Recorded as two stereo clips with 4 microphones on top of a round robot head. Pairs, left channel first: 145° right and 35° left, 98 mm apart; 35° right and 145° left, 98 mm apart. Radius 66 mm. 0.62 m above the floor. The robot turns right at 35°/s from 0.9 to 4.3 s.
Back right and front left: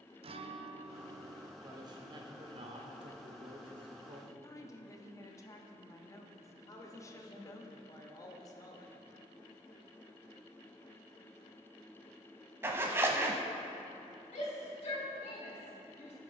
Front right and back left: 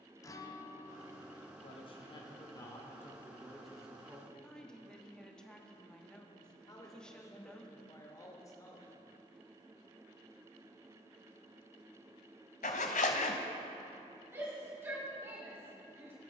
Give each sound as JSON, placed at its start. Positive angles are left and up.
{"t": 0.2, "sound": "a guitar", "azimuth_deg": 20, "distance_m": 0.7}
{"t": 1.6, "sound": "a man speaking", "azimuth_deg": -15, "distance_m": 1.9}
{"t": 4.4, "sound": "a woman speaking", "azimuth_deg": -115, "distance_m": 1.2}
{"t": 6.7, "sound": "a man speaking", "azimuth_deg": -90, "distance_m": 1.8}
{"t": 12.6, "sound": "a zipper", "azimuth_deg": -35, "distance_m": 0.8}
{"t": 14.3, "sound": "a shout", "azimuth_deg": -150, "distance_m": 4.0}